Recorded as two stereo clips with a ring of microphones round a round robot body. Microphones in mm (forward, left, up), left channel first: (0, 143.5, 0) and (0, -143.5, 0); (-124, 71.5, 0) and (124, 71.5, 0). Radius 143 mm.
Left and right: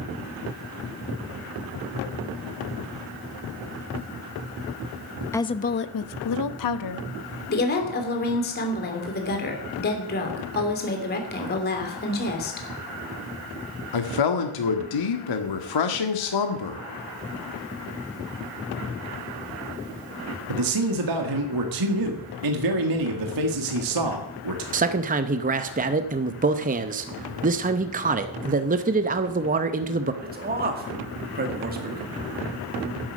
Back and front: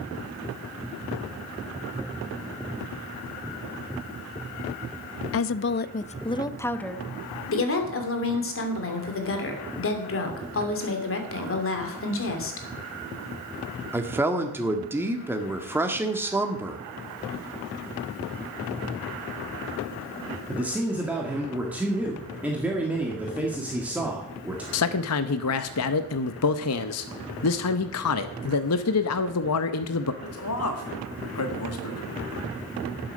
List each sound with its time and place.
5.3 s a woman speaking: 170° left, 0.6 m; by 7.1 s 90° left, 1.2 m
7.5 s a woman speaking: 145° left, 3 m
13.9 s a man speaking: 80° left, 1.5 m
20.5 s a man speaking: 85° right, 1.7 m
24.7 s a man speaking: 150° right, 0.7 m
30.2 s a man speaking: 145° right, 2 m